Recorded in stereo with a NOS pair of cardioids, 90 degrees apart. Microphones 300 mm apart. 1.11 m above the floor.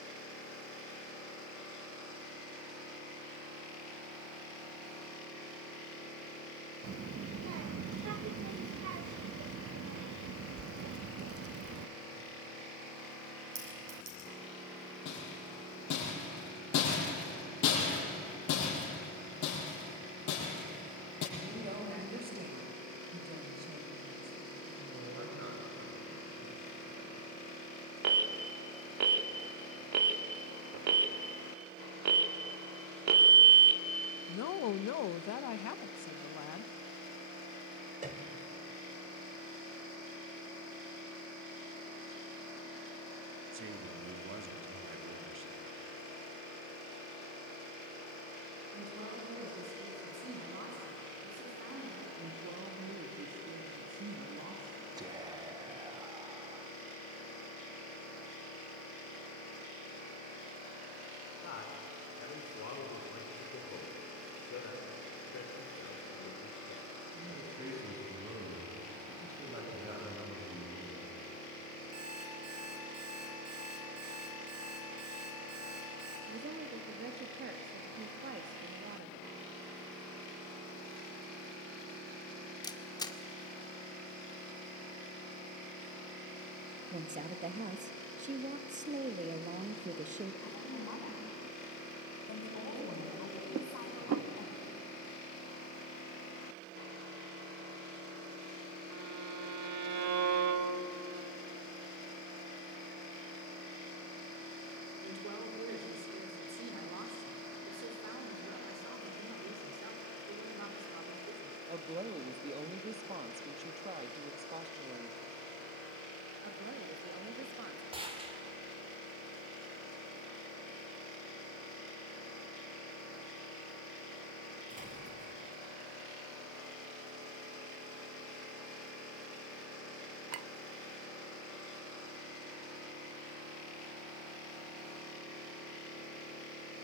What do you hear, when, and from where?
6.8 s a child speaking: 50° right, 1.0 m
13.6 s a clink: 40° right, 8 m
15.1 s a rattle: 70° left, 8.5 m
21.4 s a woman speaking: 30° right, 5 m
24.8 s a woman speaking: 50° right, 7 m
28.0 s an alarm: 65° right, 1.8 m
34.3 s a woman speaking: 70° left, 0.7 m
38.0 s a piano: 25° right, 2 m
43.5 s a man speaking: 45° right, 2 m
48.7 s a man speaking: 55° right, 10 m
52.2 s a man speaking: 55° right, 2.5 m
55.0 s whispering: 15° right, 0.5 m
61.4 s a man speaking: 55° left, 3.5 m
67.2 s a man speaking: 30° right, 6 m
71.9 s an alarm clock: 70° right, 9 m
76.3 s a woman speaking: 40° right, 1.8 m
82.6 s a camera shutter: 15° left, 1.7 m
86.9 s a woman speaking: 25° right, 1.6 m
90.4 s a woman speaking: 60° left, 9 m
93.5 s dishes clattering: 60° right, 1.2 m
98.9 s a violin: 70° right, 1.7 m
105.0 s a man speaking: 55° right, 3 m
111.7 s a woman speaking: 20° right, 1.7 m
116.4 s a woman speaking: 50° right, 2 m
117.9 s a gunshot: 20° right, 2.5 m
124.7 s an explosion: 25° right, 2.5 m
130.3 s a clink: 55° right, 0.6 m